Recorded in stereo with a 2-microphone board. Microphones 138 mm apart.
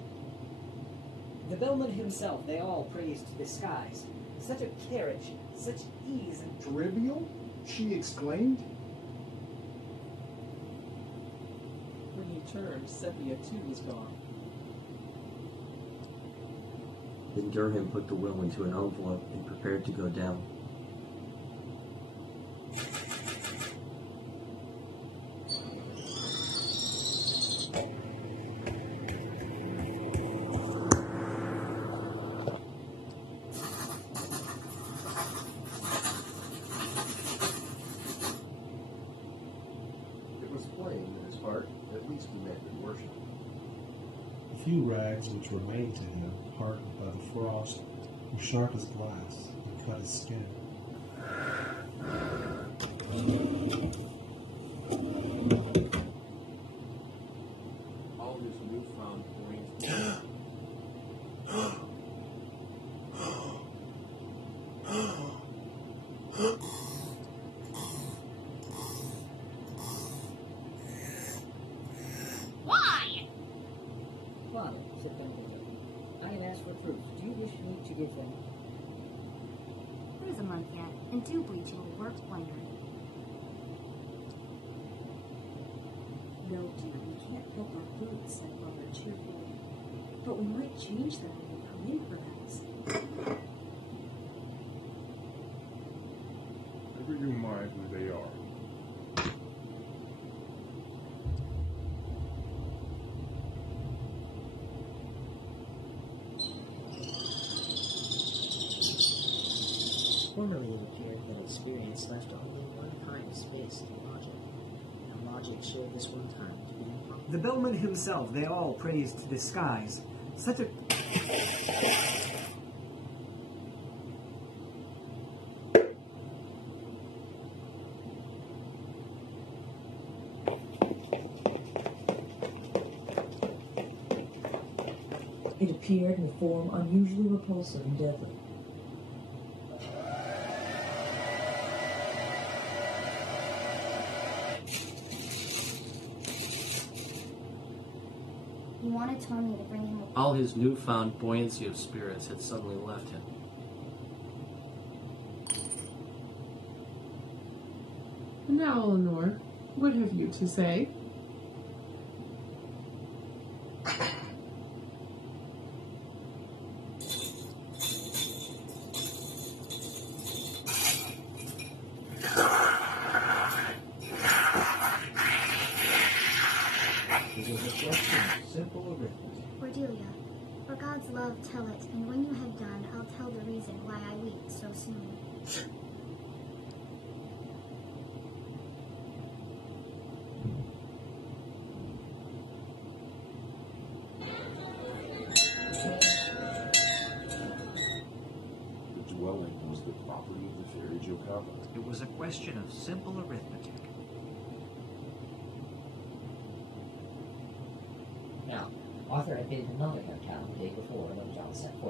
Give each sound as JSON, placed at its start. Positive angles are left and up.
{"t": 1.4, "sound": "a man speaking", "side_deg": 40, "distance_m": 3.5}
{"t": 6.6, "sound": "a man speaking", "side_deg": 25, "distance_m": 7.0}
{"t": 12.2, "sound": "a woman speaking", "side_deg": 5, "distance_m": 4.5}
{"t": 17.4, "sound": "a man speaking", "side_deg": -10, "distance_m": 1.7}
{"t": 22.7, "sound": "a camera shutter", "side_deg": 40, "distance_m": 4.5}
{"t": 25.5, "sound": "a bird", "side_deg": 45, "distance_m": 5.5}
{"t": 27.7, "sound": "footsteps", "side_deg": -85, "distance_m": 2.0}
{"t": 33.5, "sound": "writing", "side_deg": 25, "distance_m": 5.5}
{"t": 40.4, "sound": "a man speaking", "side_deg": 20, "distance_m": 6.0}
{"t": 44.5, "sound": "a man speaking", "side_deg": -70, "distance_m": 3.5}
{"t": 51.0, "sound": "breathing", "side_deg": -5, "distance_m": 3.0}
{"t": 52.8, "sound": "a drawer", "side_deg": -50, "distance_m": 0.7}
{"t": 58.2, "sound": "a man speaking", "side_deg": 20, "distance_m": 5.5}
{"t": 59.8, "sound": "a gasp", "side_deg": -70, "distance_m": 3.0}
{"t": 66.6, "sound": "cutlery clinking", "side_deg": 5, "distance_m": 5.5}
{"t": 72.7, "sound": "a shout", "side_deg": -10, "distance_m": 1.7}
{"t": 74.5, "sound": "a man speaking", "side_deg": 45, "distance_m": 2.5}
{"t": 80.2, "sound": "a woman speaking", "side_deg": 15, "distance_m": 1.1}
{"t": 86.4, "sound": "a woman speaking", "side_deg": 30, "distance_m": 1.9}
{"t": 92.9, "sound": "dishes clattering", "side_deg": -10, "distance_m": 1.4}
{"t": 96.9, "sound": "a man speaking", "side_deg": 20, "distance_m": 1.9}
{"t": 99.2, "sound": "snoring", "side_deg": 5, "distance_m": 5.0}
{"t": 101.2, "sound": "an explosion", "side_deg": -5, "distance_m": 1.3}
{"t": 106.4, "sound": "a bird", "side_deg": 50, "distance_m": 4.0}
{"t": 110.4, "sound": "a man speaking", "side_deg": 35, "distance_m": 1.4}
{"t": 117.3, "sound": "a man speaking", "side_deg": 20, "distance_m": 1.4}
{"t": 120.9, "sound": "a splash", "side_deg": 60, "distance_m": 1.4}
{"t": 125.8, "sound": "tapping", "side_deg": 60, "distance_m": 0.7}
{"t": 130.5, "sound": "running footsteps", "side_deg": 55, "distance_m": 0.5}
{"t": 135.6, "sound": "a woman speaking", "side_deg": -50, "distance_m": 2.0}
{"t": 139.7, "sound": "a hair dryer", "side_deg": 30, "distance_m": 7.5}
{"t": 144.7, "sound": "crumpling", "side_deg": 50, "distance_m": 1.8}
{"t": 148.8, "sound": "a woman speaking", "side_deg": -5, "distance_m": 3.0}
{"t": 150.2, "sound": "a man speaking", "side_deg": 10, "distance_m": 1.7}
{"t": 155.5, "sound": "a dropped coin", "side_deg": 15, "distance_m": 0.9}
{"t": 158.5, "sound": "a woman speaking", "side_deg": -35, "distance_m": 1.4}
{"t": 163.8, "sound": "dishes clattering", "side_deg": 25, "distance_m": 4.0}
{"t": 167.0, "sound": "a clink", "side_deg": 45, "distance_m": 5.5}
{"t": 170.7, "sound": "a crack", "side_deg": 20, "distance_m": 7.5}
{"t": 177.3, "sound": "a man speaking", "side_deg": 0, "distance_m": 5.0}
{"t": 179.6, "sound": "a woman speaking", "side_deg": 5, "distance_m": 1.8}
{"t": 185.4, "sound": "a sneeze", "side_deg": 15, "distance_m": 5.5}
{"t": 190.4, "sound": "breathing", "side_deg": 10, "distance_m": 3.5}
{"t": 194.2, "sound": "a bell", "side_deg": 40, "distance_m": 1.6}
{"t": 198.9, "sound": "a man speaking", "side_deg": 45, "distance_m": 3.5}
{"t": 201.7, "sound": "a man speaking", "side_deg": -5, "distance_m": 1.0}
{"t": 208.5, "sound": "a man speaking", "side_deg": 55, "distance_m": 3.5}